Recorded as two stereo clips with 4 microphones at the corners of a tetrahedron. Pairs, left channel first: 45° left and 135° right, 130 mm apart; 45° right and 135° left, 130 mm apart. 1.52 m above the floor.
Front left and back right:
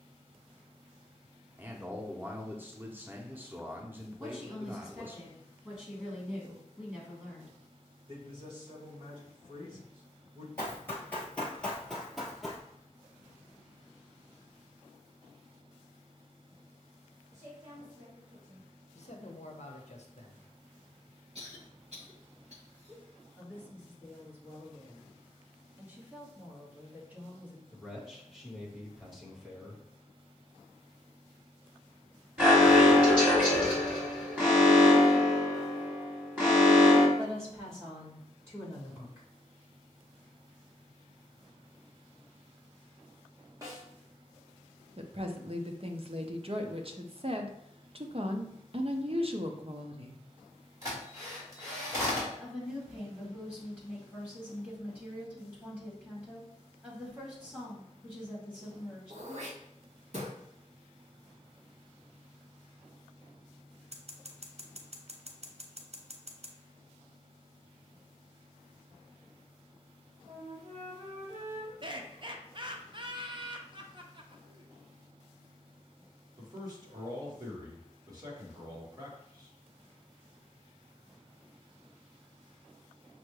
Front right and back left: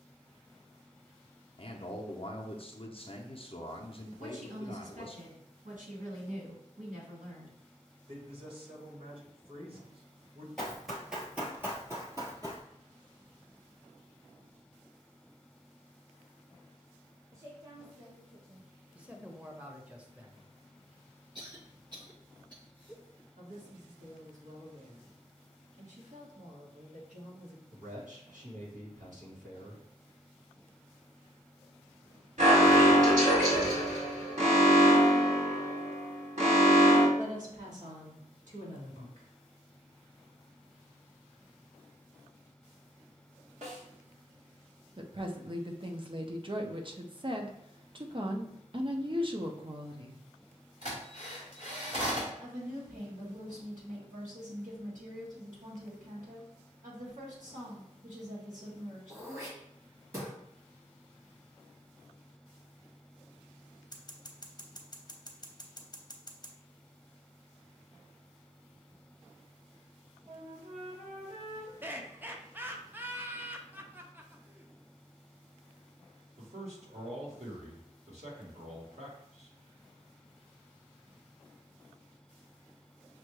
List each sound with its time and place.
1.6 s a man speaking: 70° right, 0.6 m
4.2 s a woman speaking: 145° left, 2.5 m
8.1 s a man speaking: straight behind, 1.6 m
10.6 s running footsteps: 30° left, 1.5 m; by 12.6 s 145° left, 1.7 m
17.3 s a woman speaking: 160° right, 1.3 m
18.9 s a man speaking: 55° left, 0.8 m
21.4 s a cough: 170° right, 1.7 m
23.4 s a woman speaking: 150° left, 1.3 m
27.7 s a man speaking: 135° left, 1.6 m
32.4 s an alarm: 150° left, 2.5 m
37.2 s a woman speaking: 155° left, 2.5 m
43.6 s a snare drum: 160° left, 1.6 m
45.0 s a woman speaking: 175° right, 0.6 m
50.8 s a drill: 165° left, 2.5 m
52.4 s a woman speaking: 145° left, 2 m
59.1 s throat clearing: 160° right, 1.3 m
63.9 s scissors: 105° right, 0.7 m
70.3 s a flute: 175° right, 1.6 m
71.8 s laughter: 155° right, 0.6 m
76.4 s a man speaking: 165° left, 1.4 m